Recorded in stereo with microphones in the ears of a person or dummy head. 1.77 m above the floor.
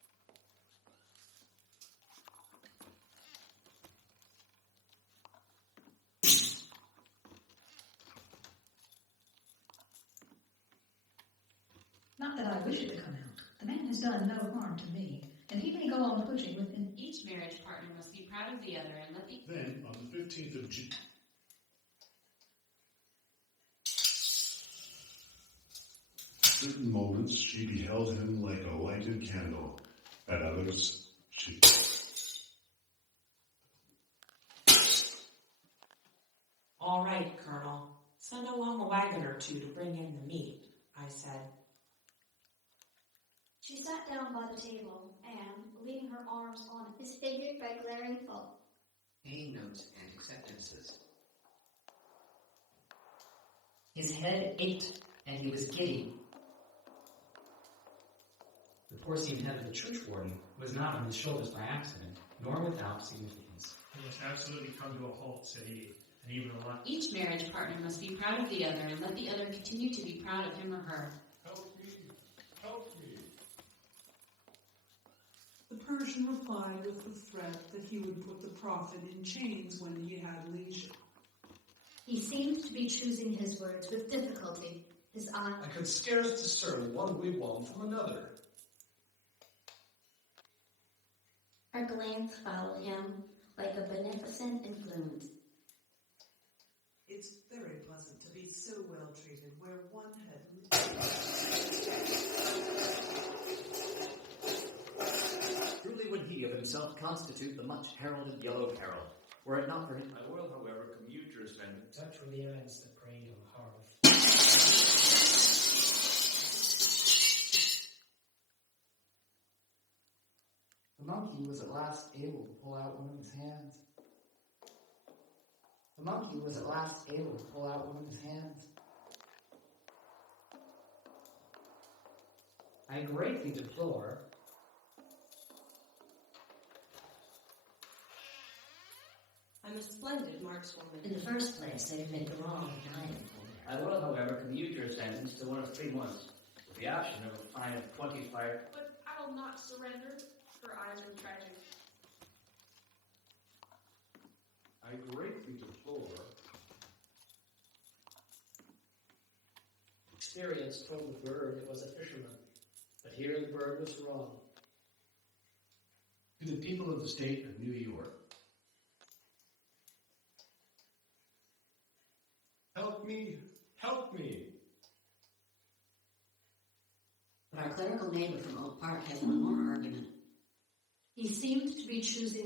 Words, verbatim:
Not that I wish it to come out. The man has done no harm to me, and he may go on pushing within. Each marriage partner must be proud of the other and let the... Then, on the fifteenth of June... certain moments she beheld him like a lighted candle. At others, she... All right, Colonel. Send along a wagon or two to bring in the meat, I said. She sat down by the table and, leaning her arms on it, disfigured by glaring foam. Paying notes and acceptances. His head ached, and he was giddy. The porcine head of the church warden was not on his shoulders by accident, nor without significance. He must absolutely come to a halt, said he, and even a lot. Each marriage partner must be proud of the other, and let the other continue to be proud of him or her. Help me! Help me! The Persian replied with the threat that he would put the prophet in chains when he had leisure. He seemed to be choosing his words with difficulty. His eye... I could scarce discern one wigwam from another. Her glance followed him like a beneficent influence. It's very pleasant to be so well treated where one had... Truly would he of himself constitute the much heralded Yellow Peril, were it not for him. I will, however, commute your spending. Such were the events that preyed on Harleth. The monkey was at last able to pull out one of his hands. The monkey was at last able to pull out one of his hands. I greatly deplore I'm a splendid markswoman. In the first place, they made the wrong dying for me. I will, however, commute your sentence to one of three months, with the option of a fine of twenty-five. But I will not surrender. Her eyes were tragic. I greatly deplore. Experience told the bird it was a fisherman, but here the bird was wrong. To the people of the state of New York, help me, help me. But our clerical neighbor from Oak Park had one more argument. He seemed to be choosing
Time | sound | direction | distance
6.2 | a clunk | 40° left (ahead or behind) | 0.5 m
12.2 | a woman speaking | 5° left (ahead or behind) | 0.9 m
17.0 | a woman speaking | 45° right (ahead or behind) | 1.4 m
19.4 | a man speaking | 60° left (ahead or behind) | 1.0 m
20.9 | tapping | 60° right (ahead or behind) | 1.6 m
23.9 | tape being pulled | 25° left (ahead or behind) | 1.3 m
26.5 | a man speaking | 60° right (ahead or behind) | 1.0 m
31.6 | breaking glass | 30° right (ahead or behind) | 1.1 m
36.8 | a woman speaking | 40° right (ahead or behind) | 0.9 m
43.6 | a woman speaking | 65° right (ahead or behind) | 0.9 m
47.0 | a woman speaking | 45° right (ahead or behind) | 1.1 m
49.2 | a man speaking | 85° right | 0.6 m
54.0 | a man speaking | 60° right (ahead or behind) | 1.5 m
58.9 | a man speaking | 60° right (ahead or behind) | 1.7 m
63.9 | a man speaking | 65° right (ahead or behind) | 1.6 m
66.8 | a woman speaking | 60° right (ahead or behind) | 1.4 m
71.4 | a man speaking | 45° right (ahead or behind) | 1.2 m
75.7 | a woman speaking | 30° right (ahead or behind) | 0.5 m
82.1 | a woman speaking | 60° right (ahead or behind) | 1.4 m
85.6 | a man speaking | 10° left (ahead or behind) | 1.3 m
91.7 | a woman speaking | 55° left (ahead or behind) | 1.0 m
97.1 | a woman speaking | 60° right (ahead or behind) | 1.5 m
100.7 | keys jangling | 10° right (ahead or behind) | 0.7 m
105.8 | a man speaking | 20° right (ahead or behind) | 0.5 m
110.1 | a man speaking | 65° right (ahead or behind) | 0.5 m
111.9 | a man speaking | 45° right (ahead or behind) | 1.2 m
114.0 | breaking glass | 25° left (ahead or behind) | 1.9 m
121.0 | a woman speaking | 30° right (ahead or behind) | 0.8 m
126.0 | a woman speaking | 45° right (ahead or behind) | 0.8 m
132.9 | a man speaking | 10° left (ahead or behind) | 0.6 m
139.6 | a woman speaking | 15° right (ahead or behind) | 0.8 m
141.0 | a woman speaking | 15° left (ahead or behind) | 1.4 m
143.7 | a man speaking | 15° left (ahead or behind) | 1.2 m
148.7 | a woman speaking | 10° left (ahead or behind) | 1.1 m
154.8 | a man speaking | 35° left (ahead or behind) | 0.8 m
160.2 | a man speaking | 50° left (ahead or behind) | 0.9 m
166.4 | a man speaking | 65° right (ahead or behind) | 1.3 m
172.8 | a man speaking | 85° right | 1.1 m
177.5 | a woman speaking | 70° left (ahead or behind) | 0.9 m
179.2 | a ringtone | 30° right (ahead or behind) | 1.8 m
181.2 | a woman speaking | 60° right (ahead or behind) | 1.3 m